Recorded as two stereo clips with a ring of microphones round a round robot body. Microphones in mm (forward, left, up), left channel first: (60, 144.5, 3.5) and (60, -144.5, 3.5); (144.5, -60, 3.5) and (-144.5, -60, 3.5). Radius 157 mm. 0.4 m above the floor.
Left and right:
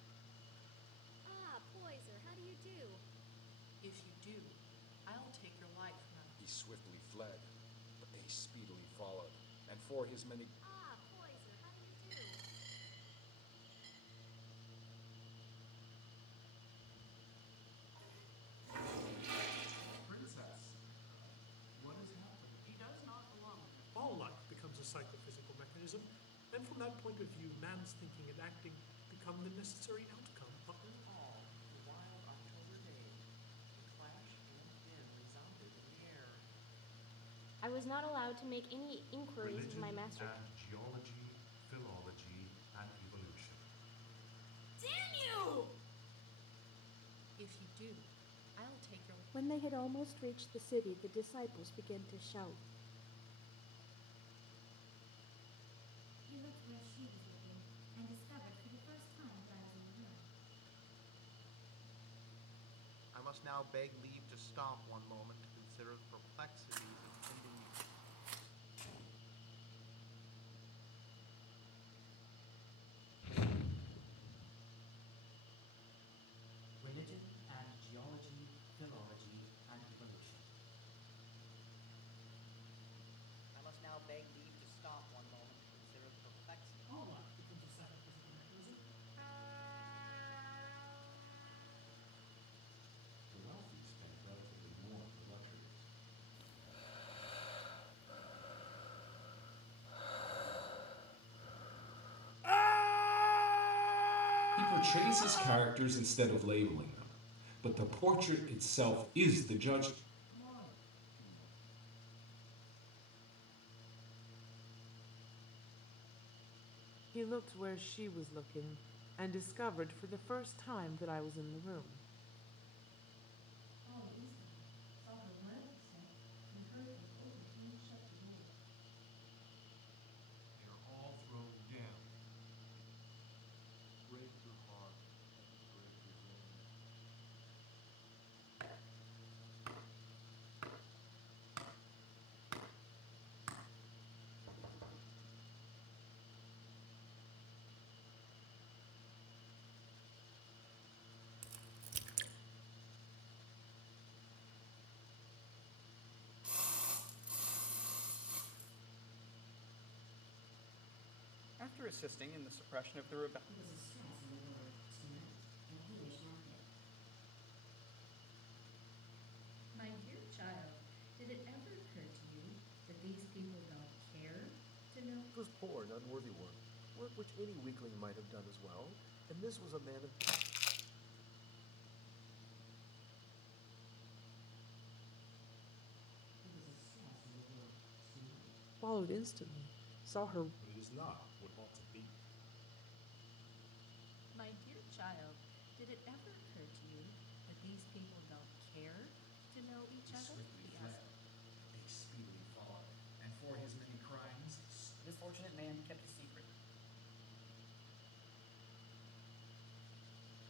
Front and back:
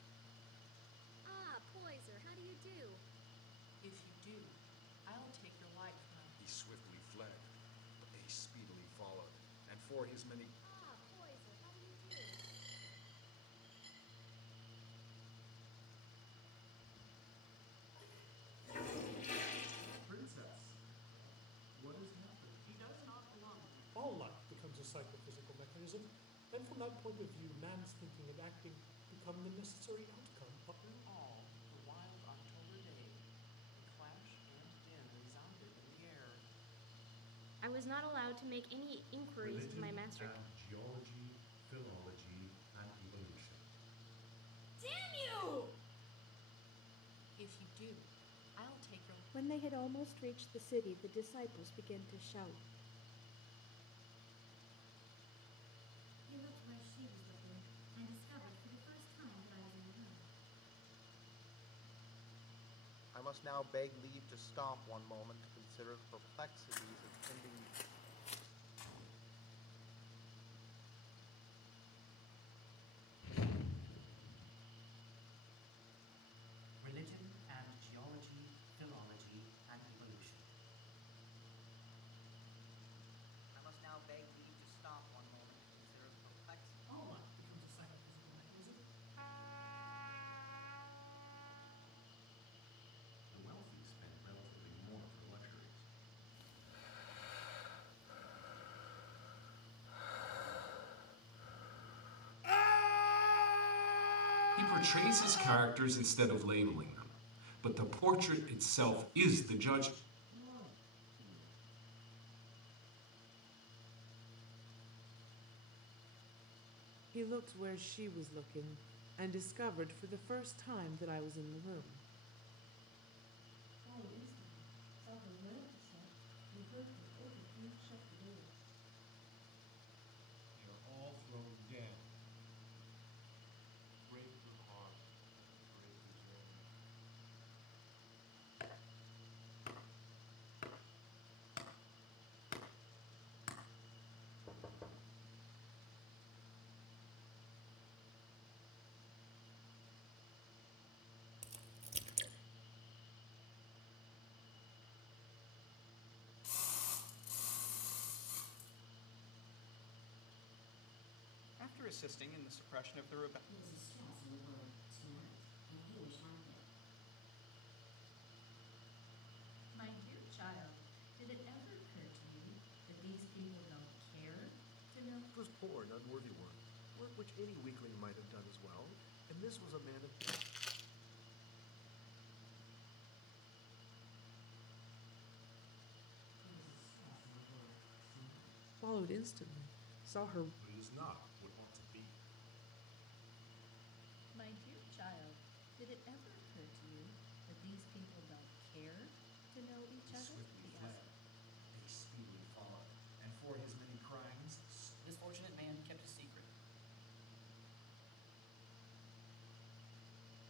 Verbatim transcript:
Ah, Poiser, how do you do? If you do, I'll take your life, Monk. He swiftly fled, but they speedily followed, and for his many... Ah, Poiser, how do you do? Princess, what has happened? He does not belong to... All life becomes a psychophysical mechanism, and from that point of view, man's thinking and acting become the necessary outcome of... Through all the wild October day, the clash and din resounded in the air. I was not allowed to make any inquiries Religion of my master. And geology, philology, and evolution. Damn you! If you do, I'll take your... When they had almost reached the city, the disciples began to shout. He looked where she was looking, and discovered for the first time that I was in the room. I must now beg leave to stop one moment to consider the perplexities attending... Religion and geology, philology, and evolution. I must now beg leave to stop one moment to consider the perplexity. Oh, you can just set up this mechanism. The wealthy spend relatively more for luxuries. He portrays his characters instead of labeling them, but the portrait itself is the judgment. He looked where she was looking, and discovered for the first time that I was in the room. Oh, instantly, saw her lamp set, and heard the old king shut the door. They are all thrown down. Break your heart, break After assisting in the suppression of the rebellion. He was a stress in the world tonight, and he was rampant. My dear child, did it ever occur to you that these people don't care to know? It was poor and unworthy work, work which any weakling might have done as well, and this was a man of... Followed instantly, saw her... But it is not what ought to be. My dear child, did it ever occur to you that these people don't care to know each other? He fled. They speedily followed, and for his many crimes, this fortunate man kept a secret.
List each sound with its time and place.
1.2 s a woman speaking: 140° right, 0.9 m
3.8 s a woman speaking: 50° left, 3 m
6.4 s a man speaking: 20° left, 1.6 m
10.6 s a woman speaking: 70° left, 1.7 m
12.1 s a dropped coin: 110° right, 8.5 m
16.8 s a toilet flushing: 65° right, 7.5 m
20.1 s a man speaking: 130° left, 7.5 m
22.6 s a woman speaking: 135° left, 4 m
23.9 s a man speaking: 115° left, 2.0 m
30.8 s a woman speaking: 45° right, 3 m
37.6 s a woman speaking: 155° left, 1.2 m
39.4 s a man speaking: 125° left, 3 m
44.8 s a shout: 90° left, 1.8 m
47.4 s a woman speaking: 35° right, 1.8 m
49.3 s a woman speaking: 30° left, 0.8 m
56.3 s a woman speaking: 135° right, 9.5 m
63.1 s a man speaking: 75° right, 1.3 m
66.7 s footsteps: 45° right, 1.5 m; by 68.5 s 70° right, 2.5 m
68.8 s a gunshot: 25° left, 3 m
73.2 s a whoosh: 55° left, 1.5 m
76.8 s a man speaking: 165° left, 6 m
83.5 s a man speaking: 30° left, 2.5 m
86.9 s a man speaking: 155° right, 9.5 m
89.2 s a trumpet: 150° right, 2.5 m
93.3 s a man speaking: 20° right, 5.5 m
96.3 s breathing: 20° left, 2.5 m
102.4 s a scream: 15° left, 1.5 m
104.6 s a man speaking: 160° right, 4 m
110.3 s a man speaking: 130° left, 8.5 m
117.1 s a woman speaking: 170° left, 0.8 m
123.8 s a woman speaking: 115° right, 5.5 m
130.6 s a man speaking: 115° right, 4 m
134.1 s a man speaking: 165° left, 3 m
138.6 s chopping: 60° right, 5 m
144.5 s knocking: 90° right, 7 m
151.4 s a crack: 115° right, 1.8 m
156.4 s a splash: 5° right, 6 m
161.6 s a man speaking: 5° right, 1.8 m
163.5 s a woman speaking: 25° right, 9.5 m
169.7 s a woman speaking: 30° right, 6.5 m
175.3 s a man speaking: 15° right, 1.7 m
180.2 s crumpling: 90° left, 1.1 m
186.4 s a woman speaking: 20° right, 8 m
188.8 s a woman speaking: 20° left, 0.9 m
190.6 s a man speaking: 155° left, 2 m
194.3 s a woman speaking: 65° left, 2 m
200.1 s a man speaking: 150° left, 5.5 m
205.0 s a man speaking: 175° left, 3 m